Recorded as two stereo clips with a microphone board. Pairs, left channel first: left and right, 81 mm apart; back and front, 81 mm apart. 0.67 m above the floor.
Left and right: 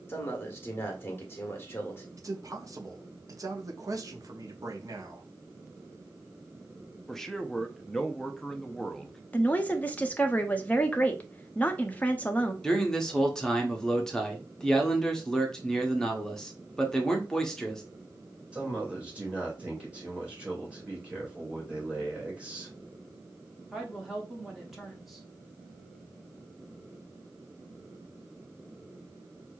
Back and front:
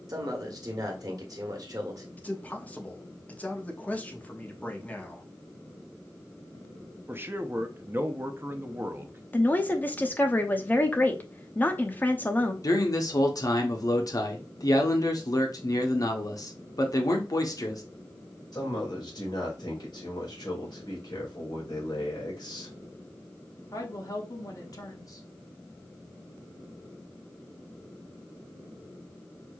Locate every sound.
0.1 s a man speaking: 35° left, 1.2 m
2.2 s a man speaking: 115° right, 0.8 m
7.1 s a man speaking: 10° left, 0.5 m
9.3 s a woman speaking: 135° left, 0.5 m
12.6 s a man speaking: 170° left, 0.8 m
18.5 s a man speaking: 165° right, 2 m
23.7 s a woman speaking: straight behind, 0.8 m